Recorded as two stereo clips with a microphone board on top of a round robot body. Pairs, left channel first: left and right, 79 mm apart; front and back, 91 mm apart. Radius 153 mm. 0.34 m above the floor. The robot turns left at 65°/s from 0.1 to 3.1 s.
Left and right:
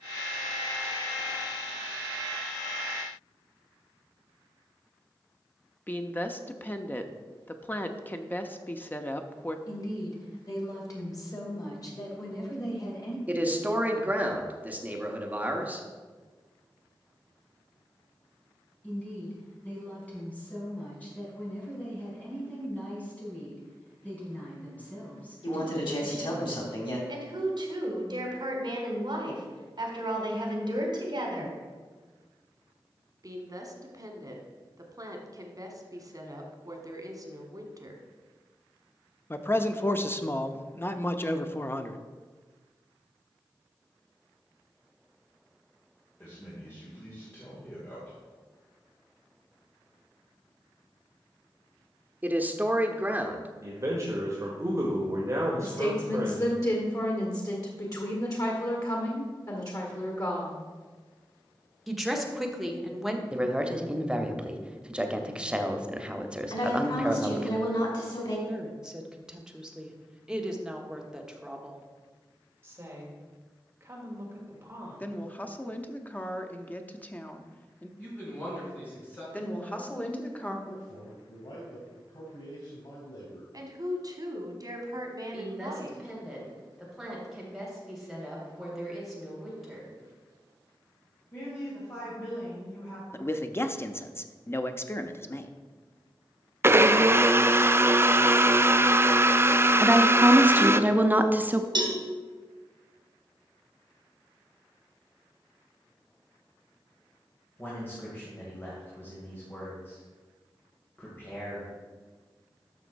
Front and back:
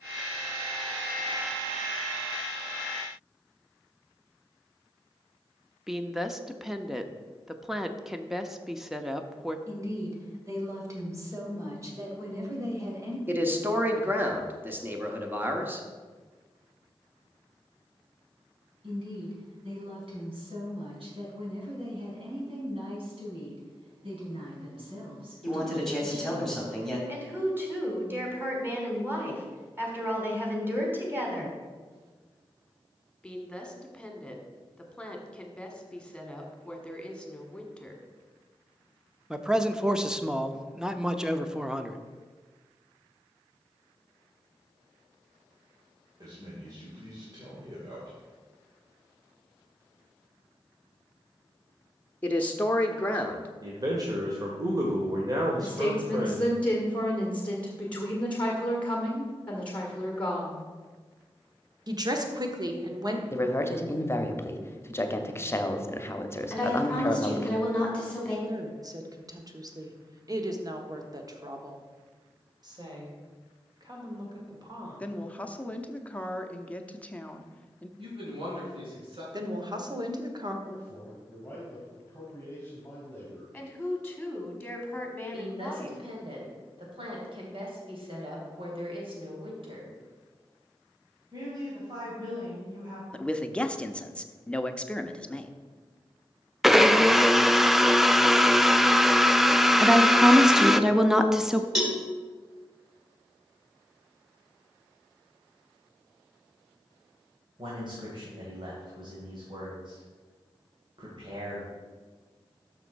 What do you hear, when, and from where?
5.9 s a woman speaking: 100° left, 0.9 m
9.7 s a woman speaking: 130° left, 2.5 m
13.3 s a man speaking: 140° right, 1.5 m
18.8 s a woman speaking: 165° left, 4.5 m
25.4 s a man speaking: 85° left, 3.5 m
27.1 s a woman speaking: 115° right, 2.5 m
33.2 s a woman speaking: 75° right, 1.8 m
39.3 s a man speaking: 105° left, 0.9 m
46.2 s a man speaking: 145° left, 2.5 m
52.2 s a man speaking: 45° right, 1.0 m
53.6 s a man speaking: 140° right, 1.4 m
55.6 s a woman speaking: 70° left, 2 m
61.9 s a woman speaking: 175° right, 1.4 m
63.3 s a man speaking: 25° right, 1.2 m
66.5 s a woman speaking: 80° left, 4 m
68.5 s a woman speaking: 170° right, 1.4 m
72.6 s a woman speaking: 145° right, 3 m
75.0 s a woman speaking: 55° left, 1.0 m
78.0 s a man speaking: 155° left, 4.5 m
79.3 s a woman speaking: 160° left, 1.5 m
80.7 s a man speaking: 70° left, 3.5 m
83.5 s a woman speaking: 80° right, 1.7 m
85.3 s a woman speaking: 175° right, 3.5 m
91.3 s a woman speaking: 140° left, 3.5 m
93.1 s a man speaking: 70° left, 0.9 m
96.6 s a blender: 95° right, 0.6 m
99.8 s a woman speaking: 105° right, 0.8 m
101.8 s a cowbell: 95° right, 1.8 m
107.6 s a man speaking: 150° left, 2.5 m